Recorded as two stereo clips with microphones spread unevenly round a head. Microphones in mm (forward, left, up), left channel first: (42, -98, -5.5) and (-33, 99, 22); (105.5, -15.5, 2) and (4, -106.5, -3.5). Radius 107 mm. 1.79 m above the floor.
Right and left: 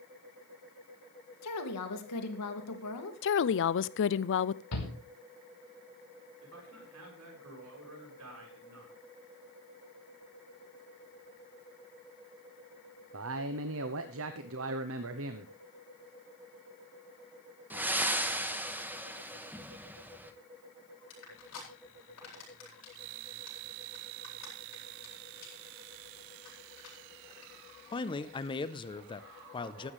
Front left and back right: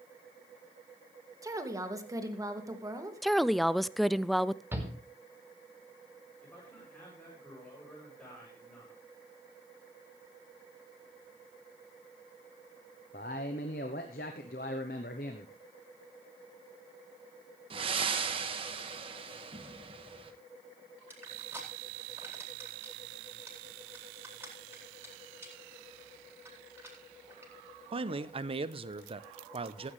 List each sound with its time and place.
1.4 s a woman speaking: 75° right, 2.5 m
3.2 s a woman speaking: 45° right, 0.5 m
4.7 s a shout: 65° right, 5 m
6.4 s a man speaking: 125° left, 7.5 m
13.1 s a man speaking: 85° left, 1.0 m
17.7 s breathing: straight behind, 1.1 m
21.1 s crushing: 65° right, 8.5 m
27.9 s a man speaking: 135° right, 0.8 m